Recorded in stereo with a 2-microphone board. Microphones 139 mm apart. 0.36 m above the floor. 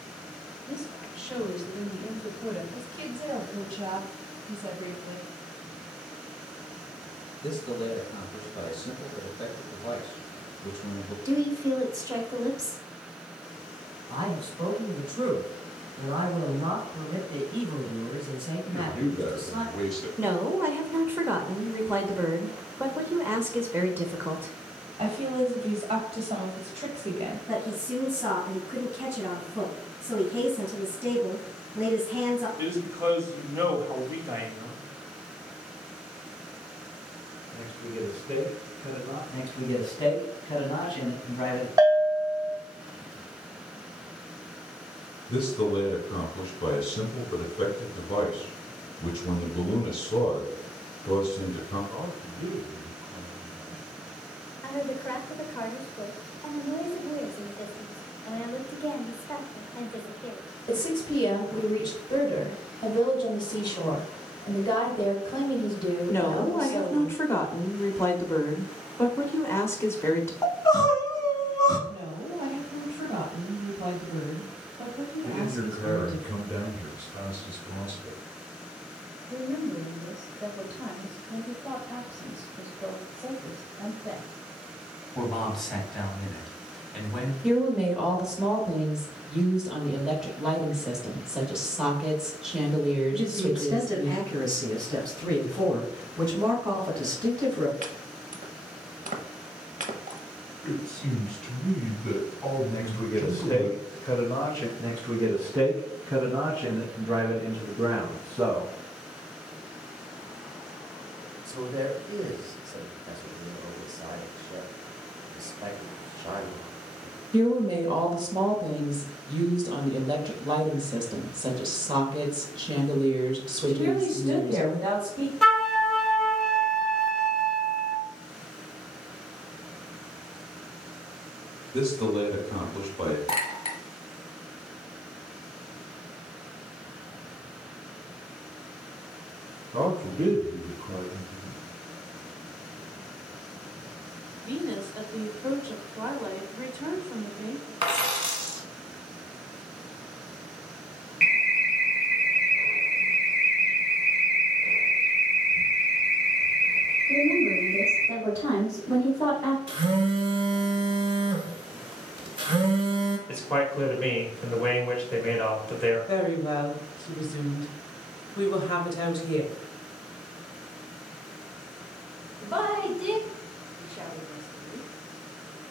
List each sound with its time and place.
0.7 s a woman speaking: 5° right (ahead or behind), 1.6 m
2.7 s a woman speaking: 35° right (ahead or behind), 1.5 m
7.4 s a man speaking: 35° left (ahead or behind), 1.9 m
11.2 s a woman speaking: 25° right (ahead or behind), 1.1 m
14.1 s a man speaking: 35° right (ahead or behind), 1.9 m
18.6 s a man speaking: centre (ahead or behind), 2 m
20.2 s a woman speaking: 15° right (ahead or behind), 0.9 m
25.0 s a woman speaking: 50° right (ahead or behind), 1.4 m
27.5 s a woman speaking: 15° right (ahead or behind), 2.5 m
32.6 s a man speaking: 20° right (ahead or behind), 1.3 m
37.5 s a man speaking: 50° right (ahead or behind), 3 m
39.3 s a man speaking: 35° left (ahead or behind), 2.5 m
41.8 s a bell: 25° right (ahead or behind), 0.9 m
45.3 s a man speaking: 35° left (ahead or behind), 1.4 m
51.9 s a man speaking: 30° right (ahead or behind), 1.7 m
54.6 s a woman speaking: 15° left (ahead or behind), 1.0 m
60.7 s a woman speaking: 30° left (ahead or behind), 1.3 m
66.1 s a woman speaking: 20° left (ahead or behind), 0.8 m
70.4 s crying: 25° left (ahead or behind), 0.9 m
71.9 s a woman speaking: 35° right (ahead or behind), 1.5 m
75.2 s a man speaking: 15° right (ahead or behind), 1.5 m
79.3 s a woman speaking: 15° right (ahead or behind), 1.6 m
85.2 s a man speaking: centre (ahead or behind), 1.9 m
87.4 s a woman speaking: 5° right (ahead or behind), 1.4 m
93.1 s a man speaking: 30° right (ahead or behind), 2.0 m
97.8 s chopping: 70° right (ahead or behind), 0.6 m
100.6 s a man speaking: 5° left (ahead or behind), 3 m
102.7 s a man speaking: 25° left (ahead or behind), 1.4 m
104.8 s a man speaking: 30° right (ahead or behind), 3 m
111.5 s a man speaking: 25° right (ahead or behind), 1.2 m
117.3 s a woman speaking: 30° right (ahead or behind), 1.1 m
123.7 s a woman speaking: 35° right (ahead or behind), 1.9 m
125.4 s a flute: 5° left (ahead or behind), 0.5 m
131.7 s a man speaking: 40° right (ahead or behind), 1.5 m
133.3 s a clink: 45° left (ahead or behind), 1.4 m
139.7 s a man speaking: 55° right (ahead or behind), 3 m
144.4 s a woman speaking: 20° right (ahead or behind), 1.1 m
147.8 s a dropped coin: 40° right (ahead or behind), 1.6 m
151.2 s an alarm: centre (ahead or behind), 0.8 m
157.1 s a woman speaking: 25° left (ahead or behind), 1.6 m
159.7 s a phone buzzing: 40° right (ahead or behind), 1.0 m
163.3 s a man speaking: 10° left (ahead or behind), 1.5 m
166.1 s a woman speaking: 35° left (ahead or behind), 1.4 m
172.4 s a woman speaking: 10° right (ahead or behind), 0.8 m